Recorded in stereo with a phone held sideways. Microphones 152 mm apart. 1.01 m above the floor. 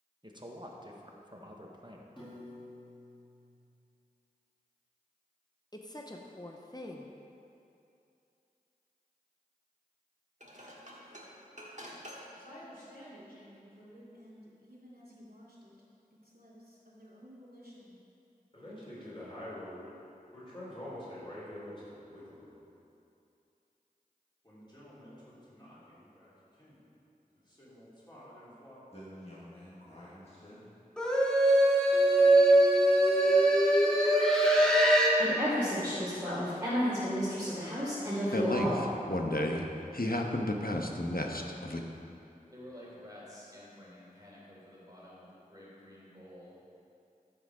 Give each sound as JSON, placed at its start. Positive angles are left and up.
{"t": 0.2, "sound": "a man speaking", "side_deg": -30, "distance_m": 1.2}
{"t": 2.2, "sound": "a piano", "side_deg": 35, "distance_m": 4.0}
{"t": 5.7, "sound": "a woman speaking", "side_deg": 25, "distance_m": 0.7}
{"t": 10.4, "sound": "dishes clattering", "side_deg": -50, "distance_m": 1.5}
{"t": 12.3, "sound": "a woman speaking", "side_deg": 75, "distance_m": 4.0}
{"t": 14.1, "sound": "a woman speaking", "side_deg": -80, "distance_m": 3.0}
{"t": 18.5, "sound": "a man speaking", "side_deg": 35, "distance_m": 4.0}
{"t": 24.4, "sound": "a man speaking", "side_deg": 30, "distance_m": 3.0}
{"t": 28.9, "sound": "a man speaking", "side_deg": 40, "distance_m": 1.7}
{"t": 31.0, "sound": "a scream", "side_deg": 5, "distance_m": 1.9}
{"t": 35.2, "sound": "a woman speaking", "side_deg": -10, "distance_m": 3.0}
{"t": 38.3, "sound": "a man speaking", "side_deg": 70, "distance_m": 0.9}
{"t": 42.5, "sound": "a man speaking", "side_deg": -25, "distance_m": 3.0}